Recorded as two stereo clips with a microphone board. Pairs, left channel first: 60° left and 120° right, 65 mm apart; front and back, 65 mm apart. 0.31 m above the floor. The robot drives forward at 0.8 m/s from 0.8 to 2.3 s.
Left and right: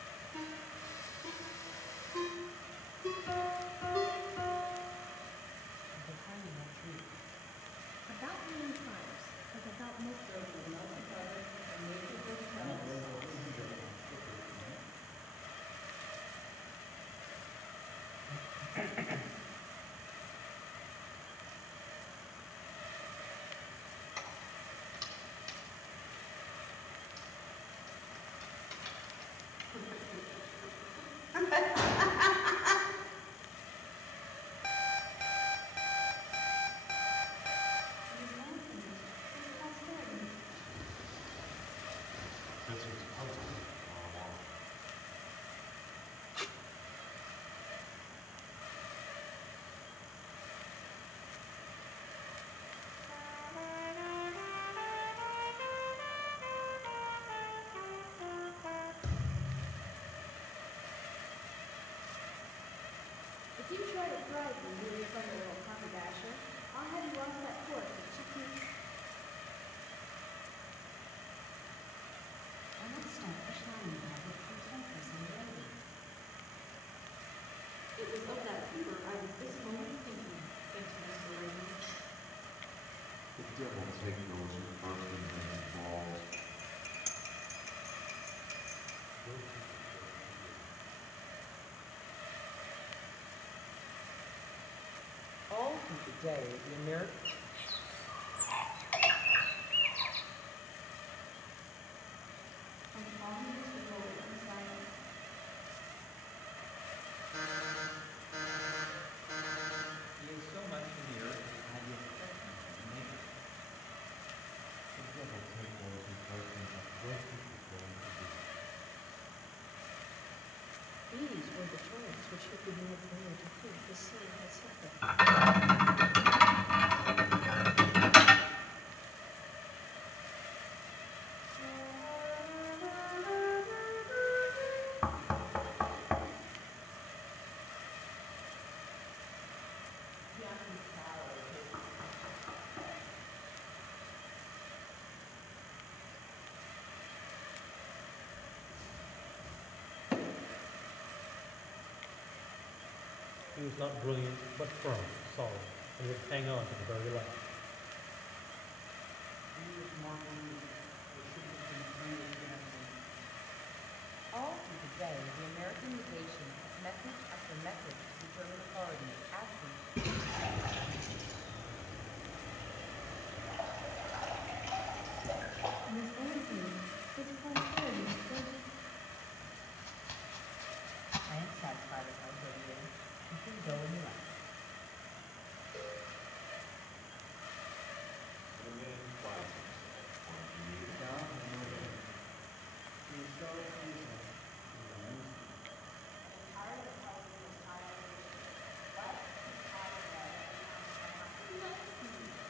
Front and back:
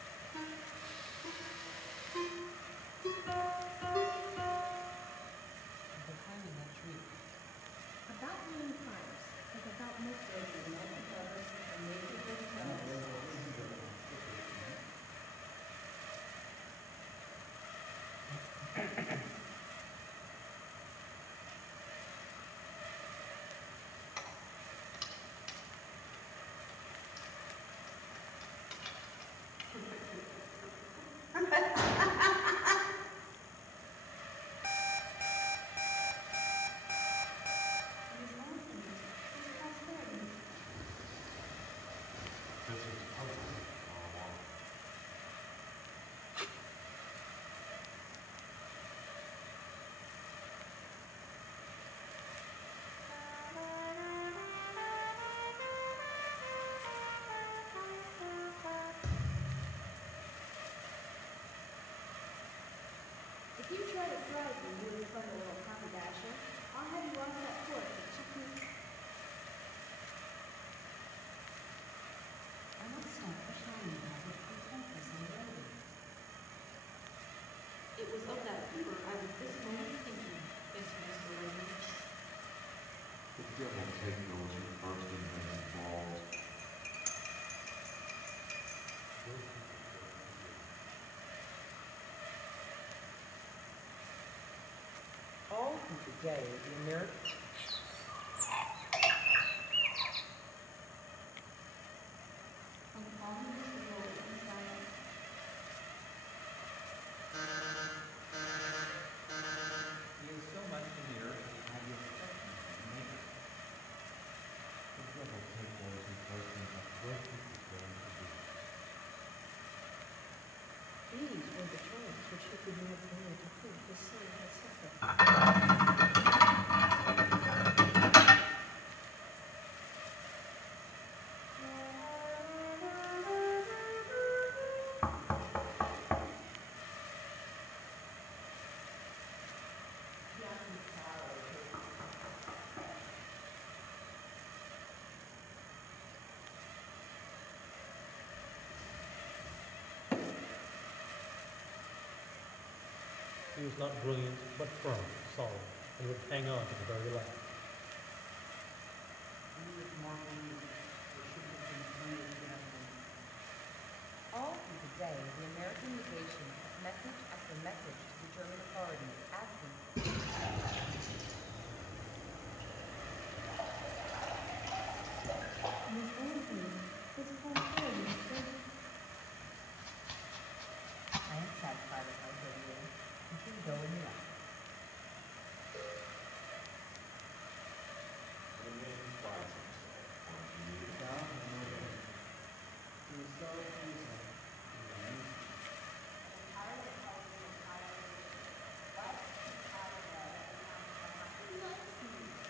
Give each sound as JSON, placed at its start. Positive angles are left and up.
{"t": 0.3, "sound": "a ringtone", "azimuth_deg": -175, "distance_m": 4.0}
{"t": 3.3, "sound": "a piano", "azimuth_deg": 110, "distance_m": 1.7}
{"t": 6.0, "sound": "a man speaking", "azimuth_deg": -70, "distance_m": 1.5}
{"t": 8.1, "sound": "a woman speaking", "azimuth_deg": -55, "distance_m": 1.9}
{"t": 10.2, "sound": "a woman speaking", "azimuth_deg": -170, "distance_m": 5.5}
{"t": 12.6, "sound": "a man speaking", "azimuth_deg": -170, "distance_m": 1.6}
{"t": 18.3, "sound": "throat clearing", "azimuth_deg": -65, "distance_m": 1.0}
{"t": 24.2, "sound": "keys jangling", "azimuth_deg": -110, "distance_m": 2.5}
{"t": 29.7, "sound": "laughter", "azimuth_deg": 145, "distance_m": 2.5}
{"t": 31.8, "sound": "a gunshot", "azimuth_deg": 170, "distance_m": 5.5}
{"t": 34.6, "sound": "an alarm clock", "azimuth_deg": 130, "distance_m": 1.0}
{"t": 38.1, "sound": "a woman speaking", "azimuth_deg": -110, "distance_m": 2.5}
{"t": 40.5, "sound": "crumpling", "azimuth_deg": 160, "distance_m": 2.0}
{"t": 42.7, "sound": "a man speaking", "azimuth_deg": 165, "distance_m": 2.5}
{"t": 46.3, "sound": "tape being pulled", "azimuth_deg": 145, "distance_m": 0.6}
{"t": 53.1, "sound": "a trumpet", "azimuth_deg": -175, "distance_m": 1.1}
{"t": 59.0, "sound": "a thud", "azimuth_deg": -140, "distance_m": 5.5}
{"t": 63.6, "sound": "a woman speaking", "azimuth_deg": -155, "distance_m": 3.0}
{"t": 68.6, "sound": "a finger snap", "azimuth_deg": 170, "distance_m": 3.5}
{"t": 72.8, "sound": "a woman speaking", "azimuth_deg": 160, "distance_m": 2.0}
{"t": 78.0, "sound": "a woman speaking", "azimuth_deg": -95, "distance_m": 2.5}
{"t": 81.8, "sound": "cutlery clinking", "azimuth_deg": 160, "distance_m": 6.0}
{"t": 83.4, "sound": "a man speaking", "azimuth_deg": -125, "distance_m": 2.0}
{"t": 86.3, "sound": "cutlery clinking", "azimuth_deg": -75, "distance_m": 1.7}
{"t": 89.2, "sound": "a man speaking", "azimuth_deg": -120, "distance_m": 3.0}
{"t": 95.5, "sound": "a woman speaking", "azimuth_deg": 130, "distance_m": 1.1}
{"t": 97.2, "sound": "a bird", "azimuth_deg": 65, "distance_m": 0.5}
{"t": 102.9, "sound": "a woman speaking", "azimuth_deg": -175, "distance_m": 3.0}
{"t": 107.3, "sound": "an alarm clock", "azimuth_deg": -160, "distance_m": 5.5}
{"t": 110.2, "sound": "a man speaking", "azimuth_deg": 165, "distance_m": 3.5}
{"t": 115.0, "sound": "a man speaking", "azimuth_deg": 130, "distance_m": 1.9}
{"t": 116.9, "sound": "a man speaking", "azimuth_deg": -75, "distance_m": 1.3}
{"t": 121.1, "sound": "a woman speaking", "azimuth_deg": 140, "distance_m": 1.0}
{"t": 125.0, "sound": "a rattle", "azimuth_deg": -25, "distance_m": 0.6}
{"t": 131.6, "sound": "a flute", "azimuth_deg": 130, "distance_m": 1.8}
{"t": 135.0, "sound": "knocking", "azimuth_deg": -25, "distance_m": 0.8}
{"t": 140.3, "sound": "a woman speaking", "azimuth_deg": 140, "distance_m": 2.5}
{"t": 141.7, "sound": "knocking", "azimuth_deg": -170, "distance_m": 3.0}
{"t": 148.3, "sound": "tearing paper", "azimuth_deg": 180, "distance_m": 5.5}
{"t": 150.1, "sound": "hammering", "azimuth_deg": -70, "distance_m": 1.8}
{"t": 153.6, "sound": "a man speaking", "azimuth_deg": -125, "distance_m": 1.2}
{"t": 159.6, "sound": "a man speaking", "azimuth_deg": -130, "distance_m": 2.5}
{"t": 164.3, "sound": "a woman speaking", "azimuth_deg": -65, "distance_m": 1.1}
{"t": 170.0, "sound": "a splash", "azimuth_deg": 175, "distance_m": 3.0}
{"t": 175.9, "sound": "a woman speaking", "azimuth_deg": -170, "distance_m": 1.5}
{"t": 177.6, "sound": "chopping", "azimuth_deg": 115, "distance_m": 1.2}
{"t": 181.3, "sound": "a man speaking", "azimuth_deg": 125, "distance_m": 1.3}
{"t": 185.7, "sound": "a cowbell", "azimuth_deg": 150, "distance_m": 3.0}
{"t": 188.6, "sound": "a man speaking", "azimuth_deg": 155, "distance_m": 5.5}
{"t": 190.9, "sound": "a man speaking", "azimuth_deg": 170, "distance_m": 3.0}
{"t": 196.2, "sound": "a woman speaking", "azimuth_deg": -130, "distance_m": 3.0}
{"t": 201.4, "sound": "a woman speaking", "azimuth_deg": -155, "distance_m": 3.0}